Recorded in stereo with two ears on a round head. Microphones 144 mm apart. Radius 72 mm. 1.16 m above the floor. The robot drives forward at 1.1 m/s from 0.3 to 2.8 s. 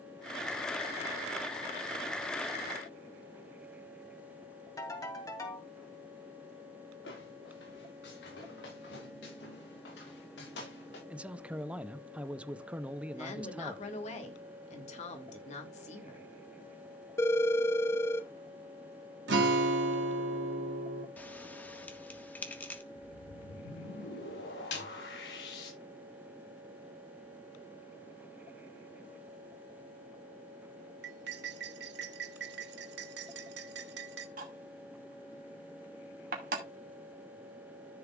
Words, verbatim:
In South Carolina, I was with Colonel Leonidas Talbot. Nan would not run away, and Tom did not see her.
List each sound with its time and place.
4.8 s a ringtone: 20° left (ahead or behind), 3 m
7.0 s footsteps: 80° left, 8.5 m
11.1 s a man speaking: 10° right (ahead or behind), 0.7 m
13.1 s a woman speaking: 45° left (ahead or behind), 2.5 m
17.2 s a phone ringing: 15° left (ahead or behind), 0.8 m
19.3 s a guitar: 85° right, 3 m
21.2 s a bell: 10° left (ahead or behind), 1.7 m
22.9 s a whoosh: 80° left, 7.5 m
24.7 s a snare drum: 80° left, 4.5 m
31.0 s cutlery clinking: 75° right (ahead or behind), 1.3 m
34.4 s cutlery clinking: 50° right (ahead or behind), 2.5 m